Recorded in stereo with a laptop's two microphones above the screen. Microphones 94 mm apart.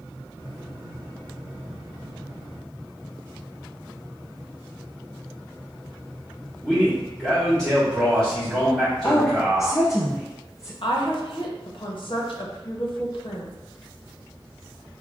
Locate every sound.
6.6 s a man speaking: 10° left (ahead or behind), 2.0 m
9.0 s a woman speaking: 35° left (ahead or behind), 0.7 m
10.8 s a woman speaking: 65° left (ahead or behind), 0.8 m